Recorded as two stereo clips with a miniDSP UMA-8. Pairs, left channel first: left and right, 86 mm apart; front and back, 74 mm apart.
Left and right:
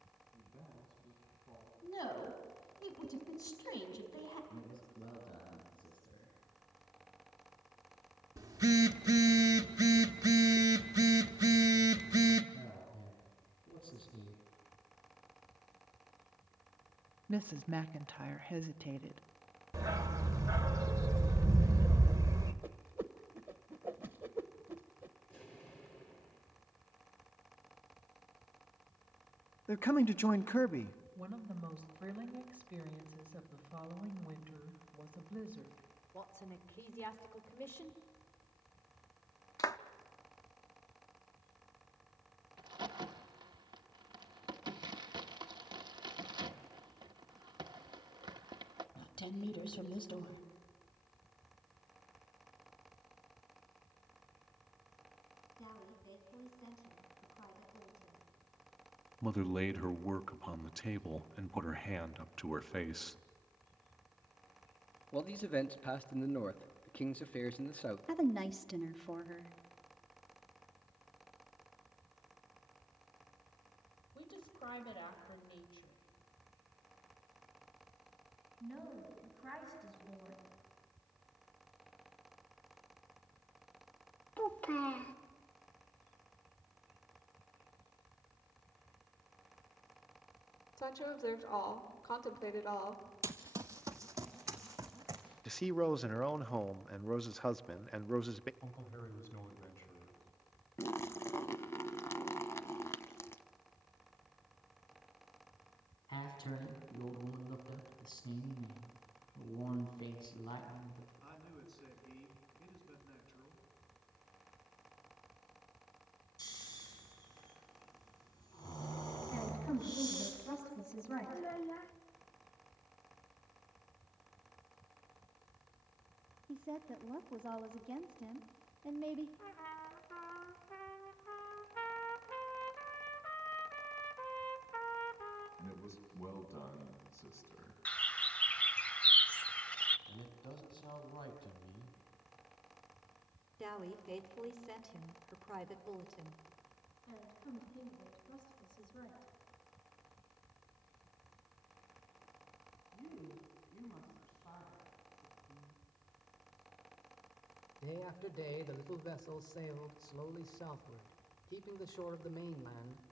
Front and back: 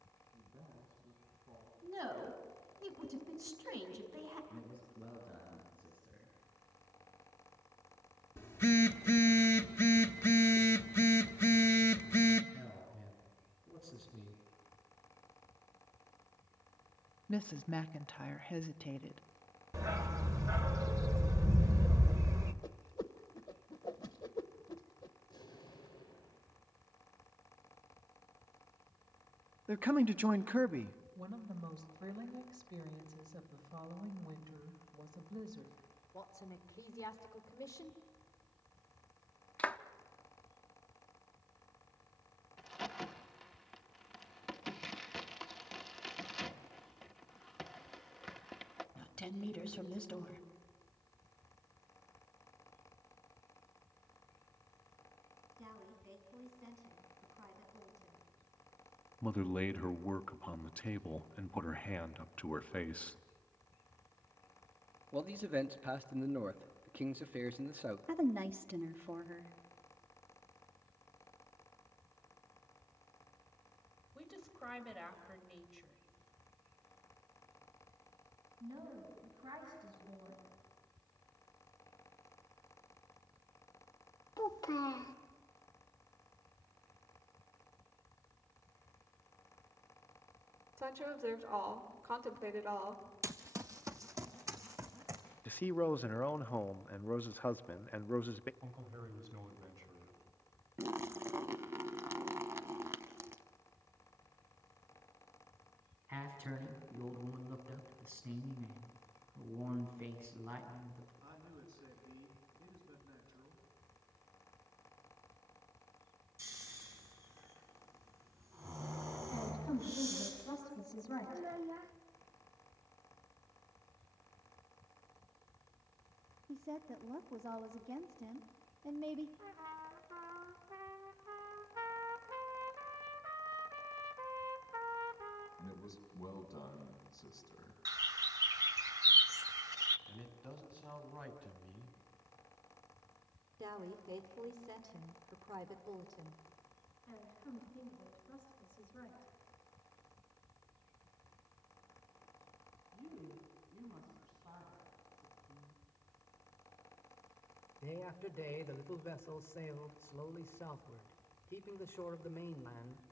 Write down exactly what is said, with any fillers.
No, it would have been strange if they hadn't. Well done, sister. Hell, man. What's this mean? Missus McIntyre hesitated. They're coming to join Kirby. One of the most thrilling experiences of the following winter was a blizzard. What's an ecclesiastical commission? Not ten meters from this door. Dally faithfully sent him the private bulletin. Mother laid her work upon the table and put her hand up to her face. While these events passed in the north, the king's affairs in the south. Have a nice dinner for her. We describe it after nature. No, Christ is born. Papa. Sancho observed all, contemplated all. To see Rose in her own home, and Rose's husband, and Rose's ba- Uncle Harry was no adventurer. Half turning, the old woman looked up at the standing man, her worn face lightened with the... I knew it, said he. It is but natural. Come to think of it, Rusticus is right. He said that luck was always against him, and maybe... It was well done, sister. And it doesn't sound right to me. Dally faithfully sent him her private bulletin. And come to think of it, Rusticus is right. You, you must perspire, said the king. Day after day, the little vessel sailed slowly southward, keeping the shore of the mainland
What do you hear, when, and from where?
0.3 s a man speaking: 175° left, 5.5 m
1.8 s a woman speaking: 140° left, 4.5 m
4.5 s a man speaking: 110° left, 8 m
8.4 s a phone buzzing: 45° right, 1.2 m
12.5 s a man speaking: 90° left, 7.5 m
17.3 s a woman speaking: 50° right, 0.6 m
19.7 s a dog barking: 140° right, 1.1 m
22.6 s a whoosh: 25° right, 0.8 m
25.2 s an explosion: 20° left, 7.5 m
29.7 s a man speaking: 135° left, 0.7 m
31.1 s a woman speaking: 160° right, 2.5 m
36.1 s a woman speaking: 30° left, 2.5 m
39.6 s a clap: 65° left, 0.7 m
42.6 s a crack: 90° right, 1.0 m
49.0 s a woman speaking: 80° left, 3 m
55.6 s a woman speaking: 135° left, 6 m
59.2 s a man speaking: 10° left, 0.8 m
65.1 s a man speaking: 145° left, 0.9 m
68.1 s a woman speaking: straight behind, 1.1 m
74.2 s a woman speaking: 95° left, 3.5 m
78.6 s a woman speaking: straight behind, 5.5 m
84.4 s a child speaking: 20° left, 1.5 m
90.8 s a woman speaking: 130° left, 2.5 m
93.2 s running footsteps: 140° right, 1.2 m
95.5 s a man speaking: 10° left, 0.5 m
98.6 s a man speaking: 150° left, 4 m
100.8 s a splash: 140° left, 0.7 m
106.1 s a man speaking: 120° left, 5.5 m
111.2 s a man speaking: straight behind, 6.5 m
116.4 s snoring: 130° left, 7.5 m
119.3 s a woman speaking: 45° left, 6.5 m
121.3 s a child speaking: 150° left, 1.1 m
126.5 s a woman speaking: 155° right, 0.9 m
129.4 s a trumpet: 155° left, 1.8 m
135.6 s a man speaking: 35° left, 5.5 m
137.8 s a bird: 165° left, 0.6 m
140.1 s a man speaking: 110° left, 4.5 m
143.6 s a woman speaking: 175° right, 1.4 m
147.1 s a woman speaking: 65° left, 8 m
152.9 s a woman speaking: 150° left, 5.5 m
157.8 s a man speaking: 55° left, 1.8 m